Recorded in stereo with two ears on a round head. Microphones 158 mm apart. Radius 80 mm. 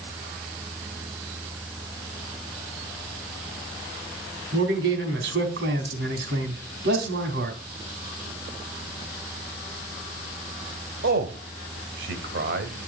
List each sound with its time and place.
4.5 s a man speaking: 70° right (ahead or behind), 3.5 m
11.0 s a man speaking: 60° right (ahead or behind), 2.5 m